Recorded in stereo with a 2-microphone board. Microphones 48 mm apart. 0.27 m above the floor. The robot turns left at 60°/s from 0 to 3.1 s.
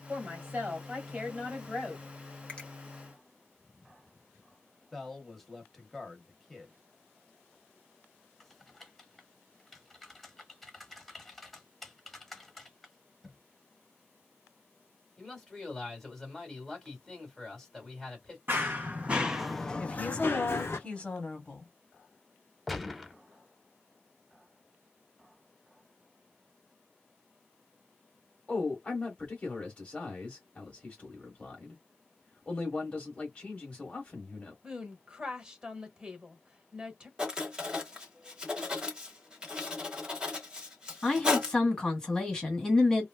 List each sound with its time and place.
0.1 s a woman speaking: 25° right (ahead or behind), 1.6 m; by 2.0 s 20° left (ahead or behind), 1.6 m
2.5 s a finger snap: 30° left (ahead or behind), 1.2 m; by 2.7 s 20° left (ahead or behind), 1.2 m
4.9 s a man speaking: centre (ahead or behind), 1.0 m
8.4 s typing on a keyboard: 5° left (ahead or behind), 0.8 m
15.2 s a man speaking: 5° left (ahead or behind), 1.8 m
18.5 s running footsteps: 45° right (ahead or behind), 0.8 m; by 20.8 s 65° left (ahead or behind), 0.8 m
19.8 s a woman speaking: 25° left (ahead or behind), 1.2 m
22.7 s a gunshot: centre (ahead or behind), 0.5 m
28.5 s a man speaking: 25° left (ahead or behind), 1.1 m
34.6 s a woman speaking: 20° right (ahead or behind), 1.0 m
37.2 s writing: 20° right (ahead or behind), 1.1 m
41.0 s a woman speaking: 10° left (ahead or behind), 2 m